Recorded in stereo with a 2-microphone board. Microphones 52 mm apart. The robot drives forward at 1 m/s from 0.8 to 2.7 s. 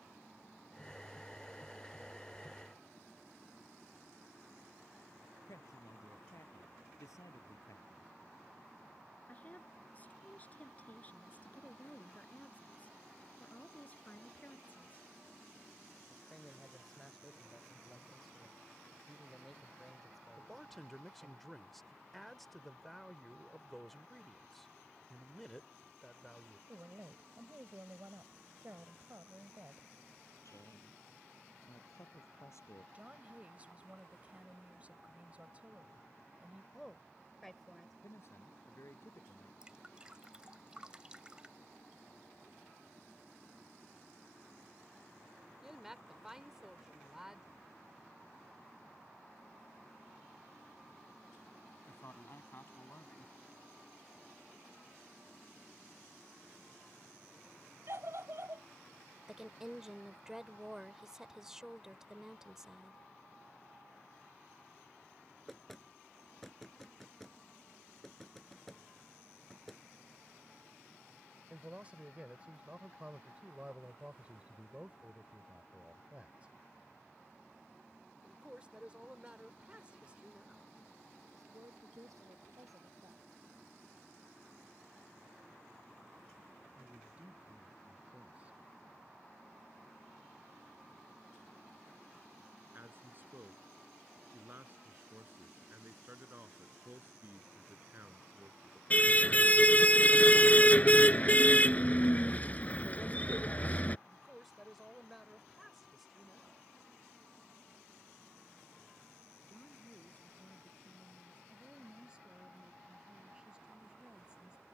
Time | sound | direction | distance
5.5 | a man speaking | 85° left | ?
9.3 | a woman speaking | 30° left (ahead or behind) | ?
16.1 | a man speaking | 5° left (ahead or behind) | ?
20.4 | a man speaking | 5° left (ahead or behind) | ?
26.7 | a woman speaking | 45° right (ahead or behind) | ?
30.4 | a woman speaking | 65° left (ahead or behind) | ?
32.9 | a woman speaking | 25° right (ahead or behind) | ?
36.7 | a woman speaking | 5° left (ahead or behind) | ?
38.0 | a man speaking | 55° left (ahead or behind) | ?
39.6 | dripping | 20° right (ahead or behind) | ?
45.6 | a woman speaking | 10° right (ahead or behind) | ?
51.9 | a man speaking | 50° left (ahead or behind) | ?
57.9 | a scream | 55° right (ahead or behind) | ?
59.3 | a woman speaking | 10° right (ahead or behind) | ?
65.5 | knocking | 5° left (ahead or behind) | ?
71.5 | a man speaking | 25° right (ahead or behind) | ?
78.2 | a man speaking | 20° right (ahead or behind) | ?
81.3 | a woman speaking | 85° right | ?
86.8 | a woman speaking | 25° right (ahead or behind) | ?
92.7 | a man speaking | 40° right (ahead or behind) | ?
98.9 | a car horn | 30° left (ahead or behind) | ?
104.1 | a man speaking | centre (ahead or behind) | ?
109.5 | a woman speaking | 35° left (ahead or behind) | ?
111.5 | a woman speaking | 20° right (ahead or behind) | ?